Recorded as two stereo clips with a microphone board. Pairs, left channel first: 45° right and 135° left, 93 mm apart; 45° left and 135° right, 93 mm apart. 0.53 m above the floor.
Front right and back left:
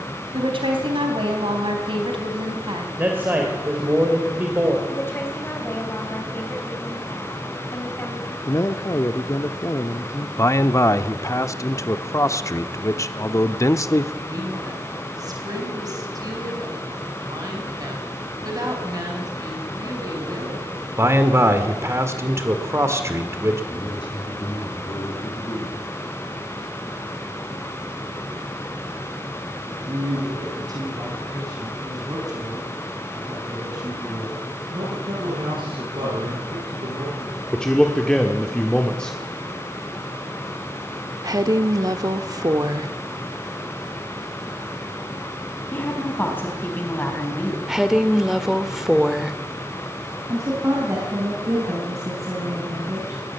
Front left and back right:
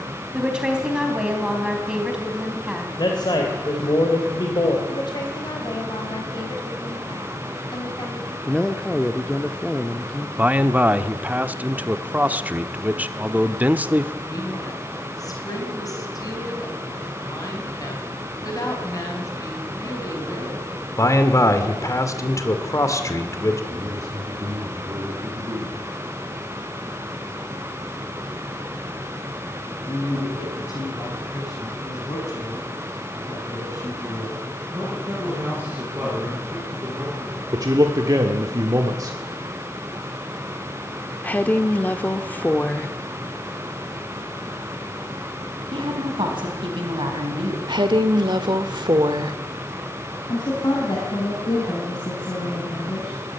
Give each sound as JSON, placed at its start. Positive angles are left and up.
{"t": 0.3, "sound": "a woman speaking", "azimuth_deg": 145, "distance_m": 4.0}
{"t": 3.0, "sound": "a man speaking", "azimuth_deg": 70, "distance_m": 2.5}
{"t": 4.9, "sound": "a woman speaking", "azimuth_deg": 20, "distance_m": 3.5}
{"t": 8.5, "sound": "a man speaking", "azimuth_deg": -25, "distance_m": 0.9}
{"t": 10.4, "sound": "a man speaking", "azimuth_deg": -70, "distance_m": 0.9}
{"t": 14.2, "sound": "a woman speaking", "azimuth_deg": 90, "distance_m": 4.0}
{"t": 21.0, "sound": "a man speaking", "azimuth_deg": 85, "distance_m": 2.0}
{"t": 23.7, "sound": "a man speaking", "azimuth_deg": -80, "distance_m": 5.0}
{"t": 29.9, "sound": "a man speaking", "azimuth_deg": 90, "distance_m": 4.5}
{"t": 34.7, "sound": "a man speaking", "azimuth_deg": 160, "distance_m": 9.5}
{"t": 37.5, "sound": "a man speaking", "azimuth_deg": -120, "distance_m": 1.5}
{"t": 41.2, "sound": "a woman speaking", "azimuth_deg": 110, "distance_m": 1.1}
{"t": 45.7, "sound": "a woman speaking", "azimuth_deg": -115, "distance_m": 4.5}
{"t": 47.7, "sound": "a woman speaking", "azimuth_deg": -140, "distance_m": 1.4}
{"t": 50.3, "sound": "a woman speaking", "azimuth_deg": 80, "distance_m": 4.0}